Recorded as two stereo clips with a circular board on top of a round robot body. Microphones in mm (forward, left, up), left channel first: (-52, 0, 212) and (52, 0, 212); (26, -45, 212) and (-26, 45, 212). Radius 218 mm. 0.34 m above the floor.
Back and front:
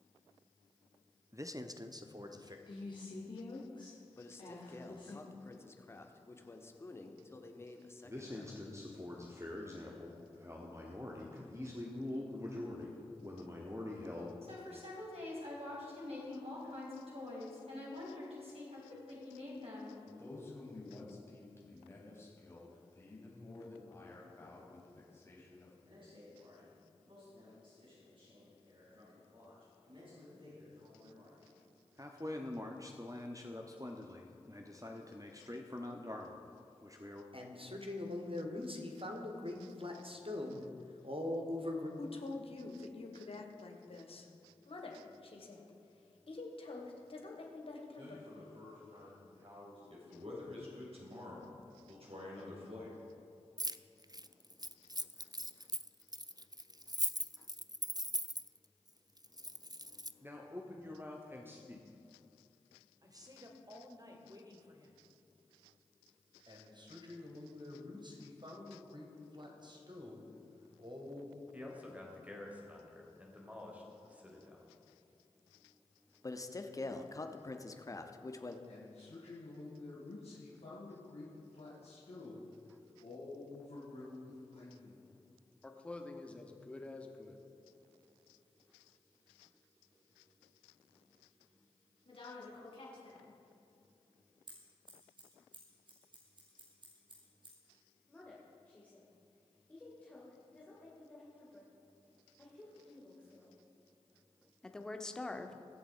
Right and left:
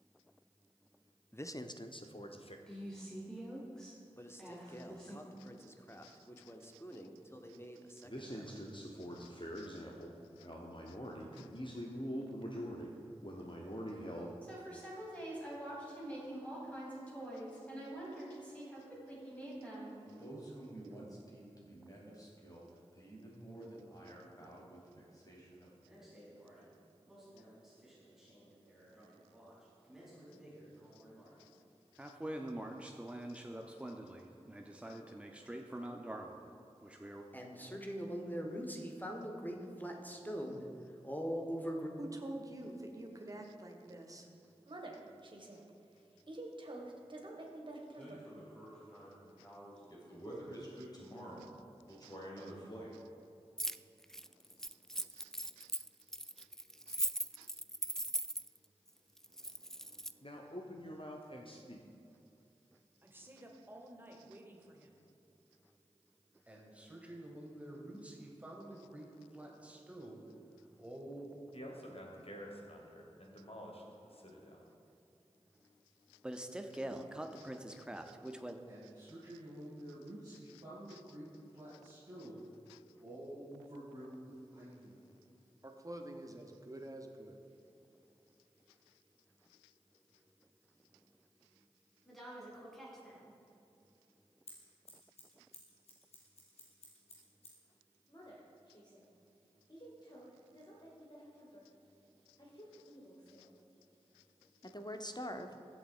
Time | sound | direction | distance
1.3 | a man speaking | 15° right | 0.8 m
2.7 | a woman speaking | 145° right | 1.7 m
4.2 | a man speaking | 120° right | 1.5 m
8.0 | a man speaking | 55° right | 1.6 m
14.4 | a woman speaking | 15° left | 4 m
20.1 | a man speaking | 115° right | 4 m
25.9 | a man speaking | 35° left | 5 m
32.0 | a man speaking | 45° left | 1.1 m
37.3 | a man speaking | 10° left | 1.7 m
42.0 | a woman speaking | 175° left | 1.9 m
44.6 | a woman speaking | 155° left | 2.5 m
48.0 | a man speaking | 20° left | 3.5 m
49.9 | a man speaking | 10° right | 3.5 m
53.6 | keys jangling | 25° left | 0.6 m
60.2 | a man speaking | 65° right | 1.3 m
63.0 | a woman speaking | 50° left | 2 m
66.5 | a man speaking | 40° left | 2.5 m
71.5 | a man speaking | 75° right | 2.5 m
76.2 | a man speaking | 165° right | 1.3 m
78.7 | a man speaking | 170° left | 3.5 m
85.6 | a man speaking | 110° left | 1.6 m
92.0 | a woman speaking | 150° right | 4.5 m
94.5 | scissors | 45° right | 2.5 m
98.1 | a woman speaking | 105° right | 2.5 m
104.6 | a woman speaking | 95° right | 1.2 m